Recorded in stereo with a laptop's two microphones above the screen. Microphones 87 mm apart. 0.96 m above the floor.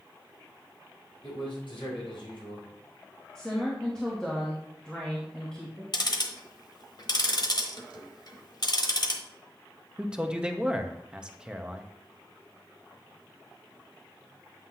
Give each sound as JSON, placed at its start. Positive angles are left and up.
{"t": 1.2, "sound": "a man speaking", "side_deg": 75, "distance_m": 4.5}
{"t": 3.4, "sound": "a woman speaking", "side_deg": 5, "distance_m": 1.1}
{"t": 5.9, "sound": "ticking", "side_deg": 55, "distance_m": 1.2}
{"t": 10.0, "sound": "a man speaking", "side_deg": -10, "distance_m": 0.9}